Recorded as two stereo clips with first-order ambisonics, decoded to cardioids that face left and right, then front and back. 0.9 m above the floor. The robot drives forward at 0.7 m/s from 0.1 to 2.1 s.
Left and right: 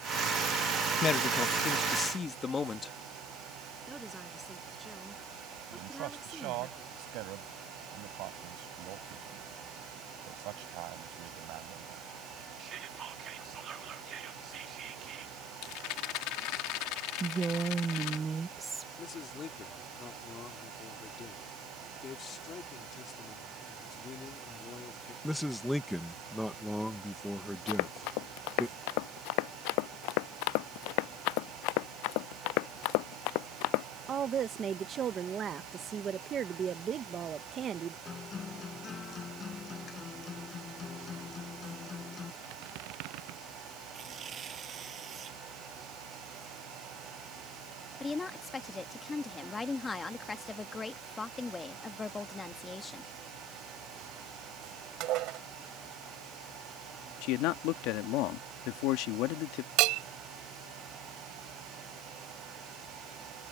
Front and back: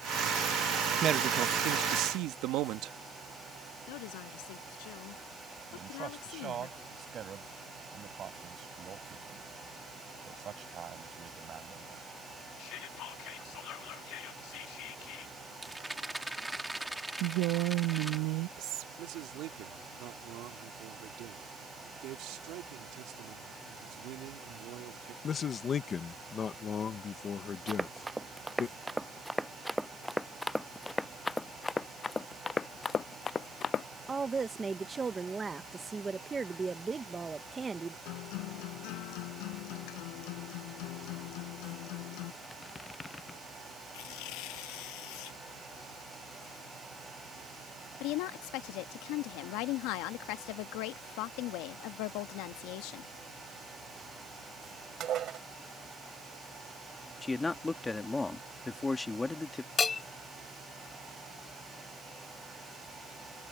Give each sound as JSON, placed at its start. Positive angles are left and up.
{"t": 1.0, "sound": "a man speaking", "azimuth_deg": 135}
{"t": 3.9, "sound": "a woman speaking", "azimuth_deg": -5}
{"t": 5.7, "sound": "a man speaking", "azimuth_deg": -120}
{"t": 12.6, "sound": "whispering", "azimuth_deg": -35}
{"t": 15.6, "sound": "a rattle", "azimuth_deg": 90}
{"t": 17.2, "sound": "a woman speaking", "azimuth_deg": -165}
{"t": 19.0, "sound": "a man speaking", "azimuth_deg": 150}
{"t": 25.2, "sound": "a man speaking", "azimuth_deg": 5}
{"t": 27.7, "sound": "running footsteps", "azimuth_deg": 100}
{"t": 34.1, "sound": "a woman speaking", "azimuth_deg": -115}
{"t": 38.0, "sound": "a guitar", "azimuth_deg": 20}
{"t": 42.4, "sound": "a squeak", "azimuth_deg": -75}
{"t": 43.9, "sound": "tearing paper", "azimuth_deg": -25}
{"t": 48.0, "sound": "a woman speaking", "azimuth_deg": 15}
{"t": 55.0, "sound": "dishes clattering", "azimuth_deg": -125}
{"t": 57.2, "sound": "a man speaking", "azimuth_deg": 75}
{"t": 59.8, "sound": "a bell", "azimuth_deg": -70}